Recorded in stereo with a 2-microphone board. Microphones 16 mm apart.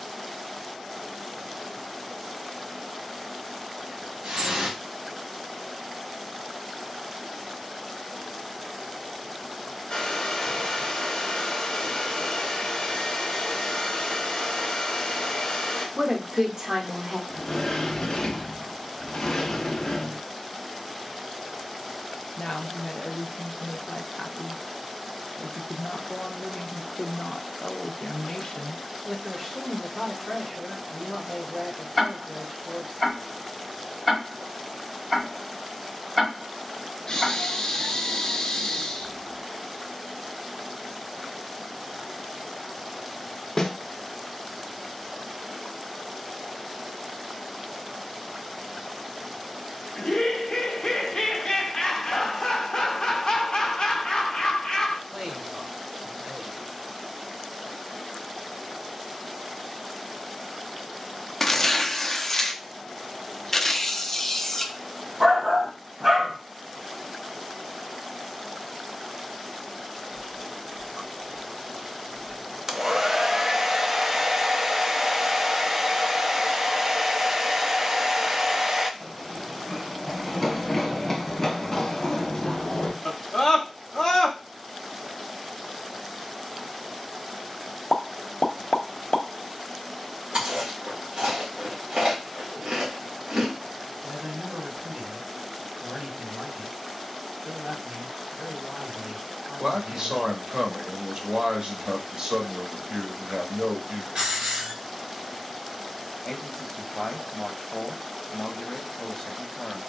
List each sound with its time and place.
4.2 s dripping: 70° right (ahead or behind), 1.2 m
9.9 s a hair dryer: 60° left (ahead or behind), 1.3 m
16.0 s a woman speaking: 45° right (ahead or behind), 1.0 m
17.3 s a sliding door: 45° left (ahead or behind), 0.8 m
22.4 s a woman speaking: 55° left (ahead or behind), 0.6 m
29.1 s a man speaking: 15° right (ahead or behind), 2.0 m
32.0 s ticking: 10° right (ahead or behind), 2.5 m
37.1 s breathing: 50° left (ahead or behind), 0.8 m
43.6 s a snare drum: 30° left (ahead or behind), 0.9 m
50.0 s laughter: 50° left (ahead or behind), 1.3 m
55.1 s a man speaking: 50° right (ahead or behind), 1.3 m
61.4 s tearing paper: 20° left (ahead or behind), 0.5 m
65.2 s a shout: 20° right (ahead or behind), 0.7 m
70.1 s chewing: 60° right (ahead or behind), 2 m
72.7 s a hair dryer: 20° right (ahead or behind), 0.5 m
79.0 s running footsteps: 30° right (ahead or behind), 1.6 m; by 83.0 s 45° left (ahead or behind), 1.5 m
83.0 s a scream: 30° left (ahead or behind), 1.1 m
87.9 s a pop: 55° left (ahead or behind), 0.8 m
90.3 s chewing: 75° right (ahead or behind), 1.8 m
94.0 s a man speaking: 70° right (ahead or behind), 3 m
99.6 s a man speaking: 50° right (ahead or behind), 1.1 m
104.2 s a hiss: 70° right (ahead or behind), 2.5 m
106.2 s a man speaking: 25° left (ahead or behind), 0.6 m